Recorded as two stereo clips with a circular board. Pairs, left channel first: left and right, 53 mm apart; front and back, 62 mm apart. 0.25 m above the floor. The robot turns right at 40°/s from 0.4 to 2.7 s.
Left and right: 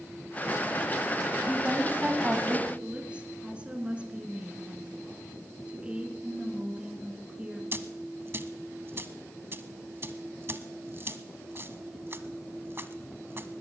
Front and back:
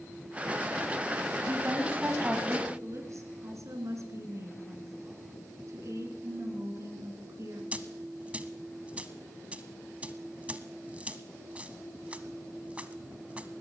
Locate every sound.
1.5 s a woman speaking: 165° right, 1.7 m; by 2.7 s 115° right, 1.7 m
2.8 s a woman speaking: 155° right, 3.5 m
7.7 s a dropped coin: 120° right, 0.8 m